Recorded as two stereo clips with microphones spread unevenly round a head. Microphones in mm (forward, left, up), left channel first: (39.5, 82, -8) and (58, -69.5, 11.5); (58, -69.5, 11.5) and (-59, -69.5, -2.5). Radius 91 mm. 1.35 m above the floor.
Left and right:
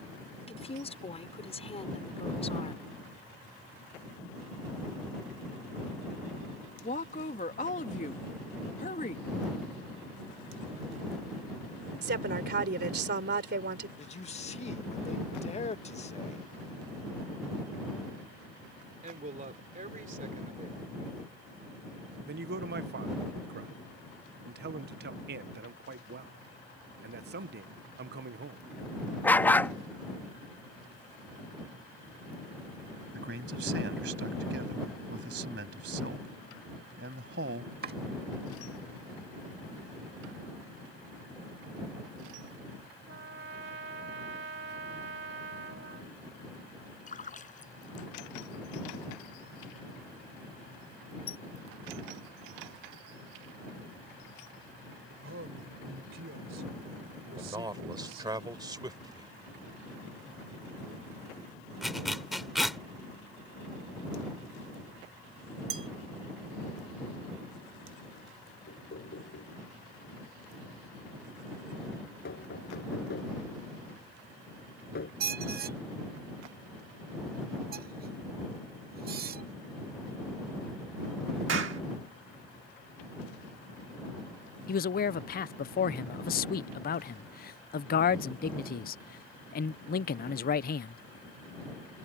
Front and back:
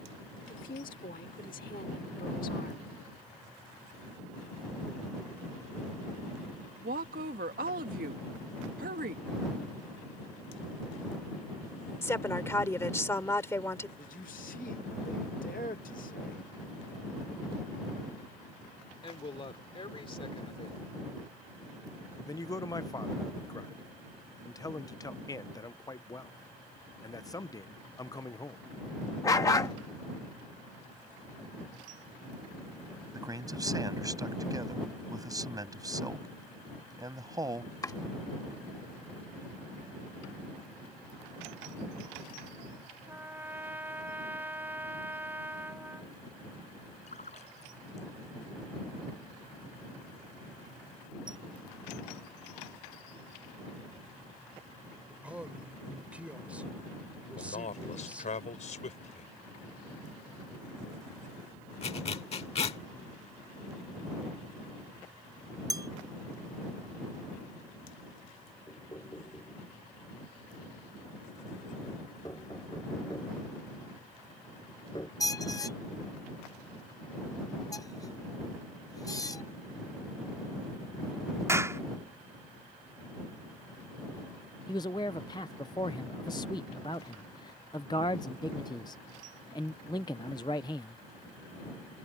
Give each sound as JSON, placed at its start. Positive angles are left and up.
{"t": 0.4, "sound": "a woman speaking", "azimuth_deg": 45}
{"t": 6.8, "sound": "a woman speaking", "azimuth_deg": 155}
{"t": 12.0, "sound": "a woman speaking", "azimuth_deg": -65}
{"t": 14.0, "sound": "a man speaking", "azimuth_deg": 45}
{"t": 19.0, "sound": "a woman speaking", "azimuth_deg": -45}
{"t": 22.2, "sound": "a man speaking", "azimuth_deg": -65}
{"t": 29.2, "sound": "a dog barking", "azimuth_deg": 15}
{"t": 33.1, "sound": "a man speaking", "azimuth_deg": -120}
{"t": 37.8, "sound": "chopping", "azimuth_deg": -60}
{"t": 43.1, "sound": "a trumpet", "azimuth_deg": -105}
{"t": 47.1, "sound": "a splash", "azimuth_deg": 55}
{"t": 51.3, "sound": "a squeak", "azimuth_deg": 85}
{"t": 55.1, "sound": "a man speaking", "azimuth_deg": -100}
{"t": 57.4, "sound": "a man speaking", "azimuth_deg": -20}
{"t": 61.8, "sound": "a zipper", "azimuth_deg": 0}
{"t": 65.7, "sound": "a bell", "azimuth_deg": -120}
{"t": 68.7, "sound": "knocking", "azimuth_deg": 75}
{"t": 75.2, "sound": "a squeak", "azimuth_deg": -60}
{"t": 81.5, "sound": "a clap", "azimuth_deg": -110}
{"t": 84.7, "sound": "a man speaking", "azimuth_deg": 70}